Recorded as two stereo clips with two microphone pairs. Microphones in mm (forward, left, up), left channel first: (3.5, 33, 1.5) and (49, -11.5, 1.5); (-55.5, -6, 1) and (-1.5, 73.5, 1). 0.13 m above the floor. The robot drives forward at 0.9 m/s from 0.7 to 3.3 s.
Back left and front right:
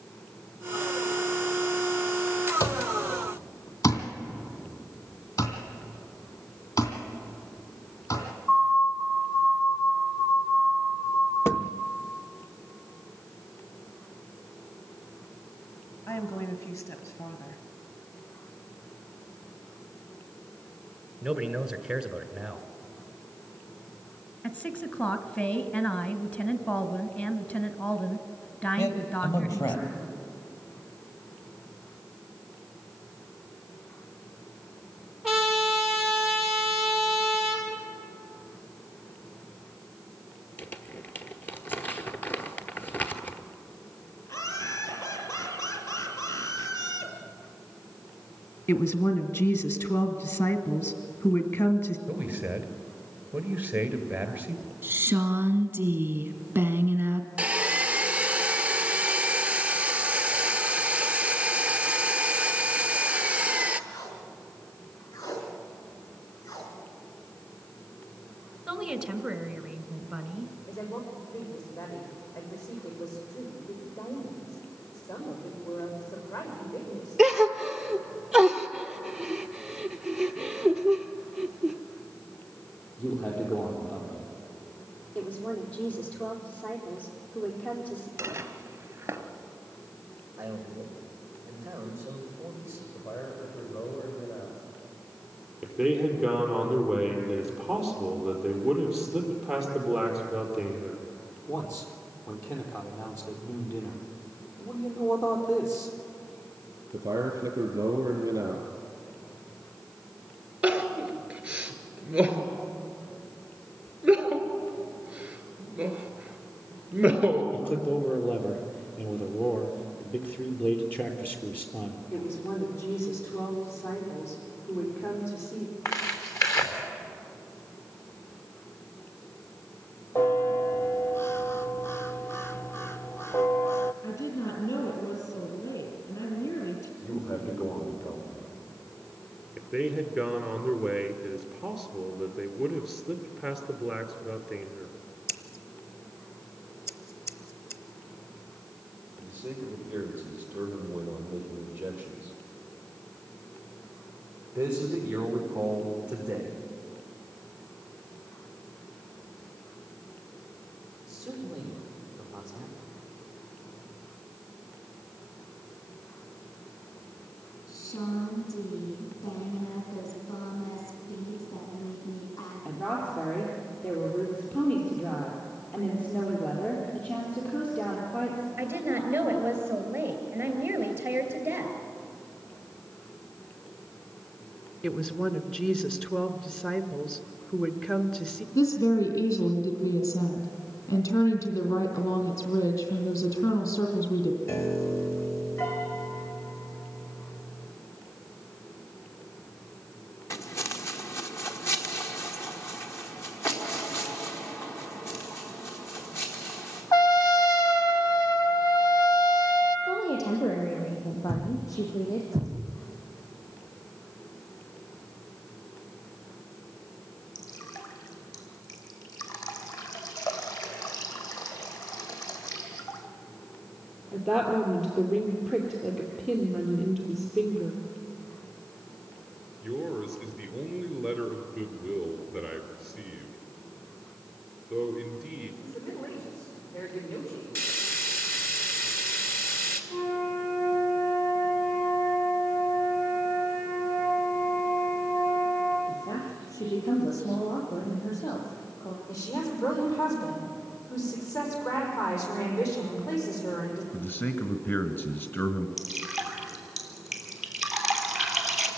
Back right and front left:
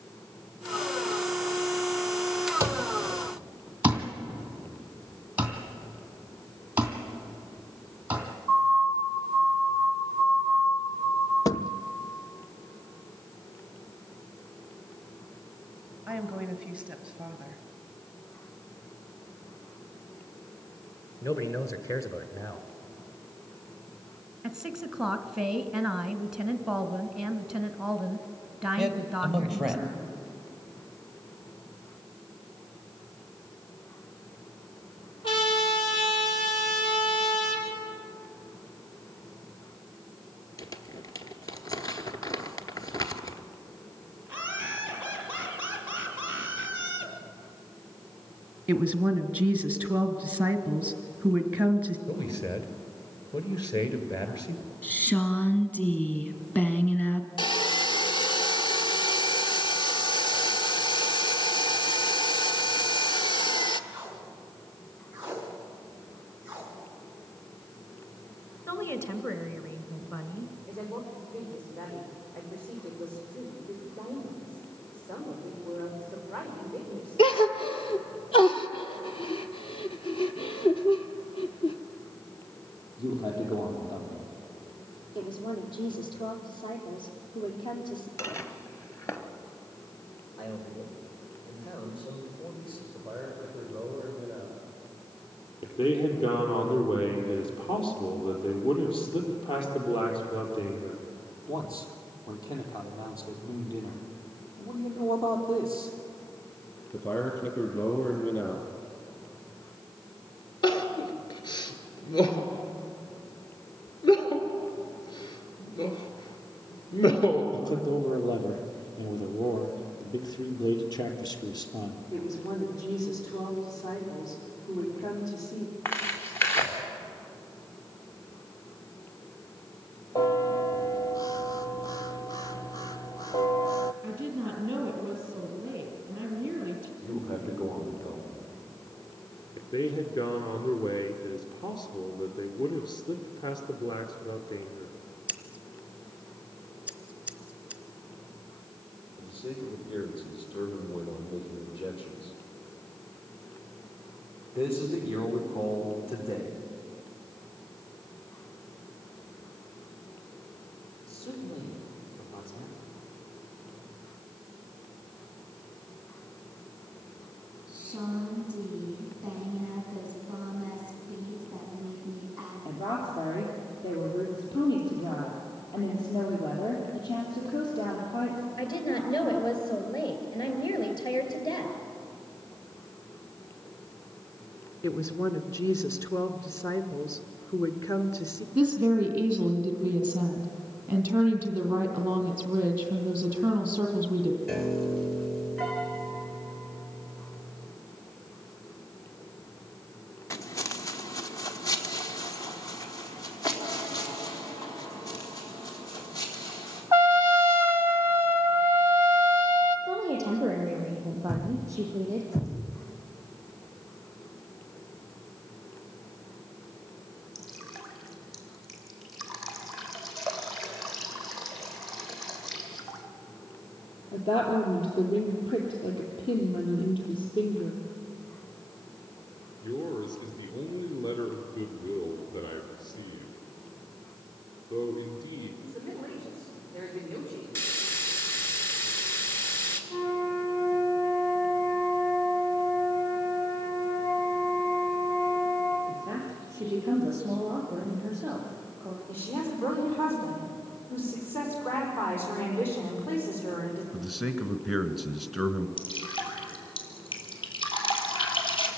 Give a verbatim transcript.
I am going a few steps farther. Nobody knows or cares about it now. At six o'clock, Faye and I, Lieutenant Baldwin and Lieutenant Alden, dined yeah, with Doctor Inser. It was one of Jesus' twelve disciples who had come to... So he said, what do you say to Battersea? Sean D. banging up. It's only a temporary arrangement, Bunny. As I walked through this valley, I perceived it was strewn with diamonds. Some of them were of surprising bigness. You'll have to go on without me. It was one of Jesus' twelve disciples who had come to see him. I opened it and found some forties. The fire pressure lower than up. If they had gone on their way, it is possible that they would have slipped past the blacks without danger. Once, when Kennicott announced his noon dinner, what do you know about this? The fire flickered lower and went out. No. No. No. No. He clicked over a lever, and with a roar, the big three-bladed tractor screw spun. It was one of Jesus' twelve disciples who had come to see him. I did not know it was so late, and I nearly... You have to go on and tell me. If they had gone on their way, it is possible that they would have slipped past the blacks without danger. For the sake of appearances, Durham went on making objections. This is a year we call today. Certainly, Professor. Sean D. banging out those bomb-ass beats that leave me out. At Roxbury, there were rootless ponies to drive, and in snowy weather, a chance to coast down a quiet... I did not know it was so late, and I'm nearly tired to death. It was one of Jesus' twelve disciples who had come to see... This very easily did we ascend, and turning to the right along its ridge from those eternal circles we did... She pleaded. At that moment, the ring pricked like a pin running into his finger. Yours is the only letter of goodwill that I have received. Though, indeed... It's the Middle Ages. There's been no change. She becomes a small awkward in herself. She has a brilliant husband, whose success gratifies her ambition and places her in... For the sake of appearances, Durham...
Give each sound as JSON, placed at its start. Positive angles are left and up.
{"t": 2.6, "sound": "an alarm clock", "azimuth_deg": 115, "distance_m": 2.5}
{"t": 8.5, "sound": "a siren", "azimuth_deg": -160, "distance_m": 9.0}
{"t": 11.4, "sound": "a thud", "azimuth_deg": 180, "distance_m": 0.5}
{"t": 16.1, "sound": "a woman speaking", "azimuth_deg": 130, "distance_m": 1.8}
{"t": 21.2, "sound": "a man speaking", "azimuth_deg": -115, "distance_m": 1.3}
{"t": 24.4, "sound": "a woman speaking", "azimuth_deg": 125, "distance_m": 1.1}
{"t": 28.8, "sound": "a man speaking", "azimuth_deg": 140, "distance_m": 3.5}
{"t": 35.2, "sound": "a trumpet", "azimuth_deg": -130, "distance_m": 3.5}
{"t": 40.6, "sound": "crumpling", "azimuth_deg": -170, "distance_m": 1.1}
{"t": 44.3, "sound": "laughter", "azimuth_deg": 120, "distance_m": 3.0}
{"t": 48.7, "sound": "a woman speaking", "azimuth_deg": 120, "distance_m": 1.6}
{"t": 52.1, "sound": "a man speaking", "azimuth_deg": -105, "distance_m": 2.5}
{"t": 54.8, "sound": "a woman speaking", "azimuth_deg": -60, "distance_m": 1.4}
{"t": 57.4, "sound": "sawing", "azimuth_deg": -110, "distance_m": 0.8}
{"t": 63.9, "sound": "tape being pulled", "azimuth_deg": 125, "distance_m": 6.0}
{"t": 68.7, "sound": "a woman speaking", "azimuth_deg": -115, "distance_m": 1.6}
{"t": 70.7, "sound": "a woman speaking", "azimuth_deg": 160, "distance_m": 7.0}
{"t": 77.2, "sound": "a gasp", "azimuth_deg": -130, "distance_m": 1.3}
{"t": 83.0, "sound": "a man speaking", "azimuth_deg": -165, "distance_m": 4.5}
{"t": 85.2, "sound": "a woman speaking", "azimuth_deg": -155, "distance_m": 4.0}
{"t": 88.2, "sound": "dishes clattering", "azimuth_deg": -75, "distance_m": 1.6}
{"t": 90.4, "sound": "a man speaking", "azimuth_deg": -100, "distance_m": 6.5}
{"t": 92.9, "sound": "a man speaking", "azimuth_deg": 155, "distance_m": 4.5}
{"t": 95.6, "sound": "a man speaking", "azimuth_deg": -130, "distance_m": 4.5}
{"t": 101.5, "sound": "a man speaking", "azimuth_deg": -170, "distance_m": 4.0}
{"t": 106.9, "sound": "a man speaking", "azimuth_deg": -70, "distance_m": 4.0}
{"t": 110.6, "sound": "crying", "azimuth_deg": -115, "distance_m": 2.0}
{"t": 117.5, "sound": "a man speaking", "azimuth_deg": -165, "distance_m": 3.0}
{"t": 122.1, "sound": "a woman speaking", "azimuth_deg": -175, "distance_m": 6.0}
{"t": 125.8, "sound": "tearing paper", "azimuth_deg": 170, "distance_m": 3.5}
{"t": 130.2, "sound": "a bell", "azimuth_deg": -175, "distance_m": 0.6}
{"t": 134.0, "sound": "a woman speaking", "azimuth_deg": 125, "distance_m": 4.0}
{"t": 137.0, "sound": "a man speaking", "azimuth_deg": 165, "distance_m": 8.0}
{"t": 139.6, "sound": "a man speaking", "azimuth_deg": -130, "distance_m": 1.9}
{"t": 145.3, "sound": "scissors", "azimuth_deg": 125, "distance_m": 0.8}
{"t": 149.2, "sound": "a man speaking", "azimuth_deg": -105, "distance_m": 5.0}
{"t": 154.6, "sound": "a man speaking", "azimuth_deg": -115, "distance_m": 7.0}
{"t": 161.1, "sound": "a man speaking", "azimuth_deg": -120, "distance_m": 7.0}
{"t": 167.7, "sound": "a woman speaking", "azimuth_deg": 130, "distance_m": 8.0}
{"t": 172.7, "sound": "a woman speaking", "azimuth_deg": -160, "distance_m": 3.5}
{"t": 178.6, "sound": "a woman speaking", "azimuth_deg": -95, "distance_m": 2.5}
{"t": 184.8, "sound": "a woman speaking", "azimuth_deg": -155, "distance_m": 1.4}
{"t": 188.6, "sound": "a woman speaking", "azimuth_deg": 125, "distance_m": 3.5}
{"t": 194.5, "sound": "a piano", "azimuth_deg": 150, "distance_m": 3.0}
{"t": 200.3, "sound": "footsteps", "azimuth_deg": 175, "distance_m": 1.3}
{"t": 206.9, "sound": "a trumpet", "azimuth_deg": 120, "distance_m": 1.2}
{"t": 209.9, "sound": "a woman speaking", "azimuth_deg": 115, "distance_m": 5.0}
{"t": 211.3, "sound": "a thud", "azimuth_deg": -70, "distance_m": 1.6}
{"t": 217.3, "sound": "dripping", "azimuth_deg": 145, "distance_m": 3.0}
{"t": 224.1, "sound": "a woman speaking", "azimuth_deg": -135, "distance_m": 2.5}
{"t": 229.6, "sound": "a man speaking", "azimuth_deg": -135, "distance_m": 2.5}
{"t": 235.6, "sound": "a man speaking", "azimuth_deg": 170, "distance_m": 10.0}
{"t": 237.6, "sound": "frying", "azimuth_deg": 175, "distance_m": 2.0}
{"t": 239.9, "sound": "a flute", "azimuth_deg": 180, "distance_m": 7.0}
{"t": 245.9, "sound": "a woman speaking", "azimuth_deg": 120, "distance_m": 8.5}
{"t": 249.1, "sound": "a woman speaking", "azimuth_deg": 170, "distance_m": 6.5}
{"t": 253.9, "sound": "a man speaking", "azimuth_deg": 140, "distance_m": 1.3}
{"t": 255.8, "sound": "dripping", "azimuth_deg": -135, "distance_m": 3.0}